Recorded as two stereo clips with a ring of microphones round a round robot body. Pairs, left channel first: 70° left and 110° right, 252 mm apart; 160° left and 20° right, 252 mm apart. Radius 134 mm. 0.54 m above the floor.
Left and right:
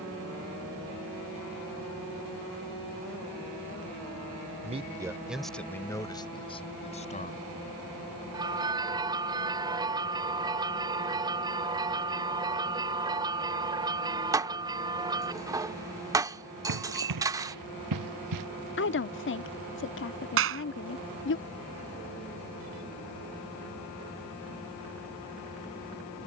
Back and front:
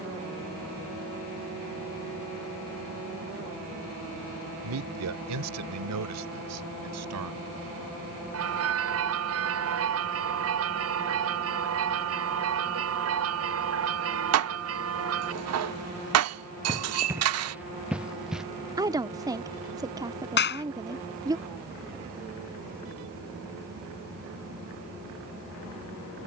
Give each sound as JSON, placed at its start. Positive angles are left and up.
{"t": 4.6, "sound": "a man speaking", "azimuth_deg": -50}
{"t": 8.3, "sound": "a bell", "azimuth_deg": -40}
{"t": 14.3, "sound": "dishes clattering", "azimuth_deg": -35}
{"t": 16.7, "sound": "running footsteps", "azimuth_deg": -95}
{"t": 18.8, "sound": "a woman speaking", "azimuth_deg": 50}
{"t": 20.4, "sound": "a clap", "azimuth_deg": -155}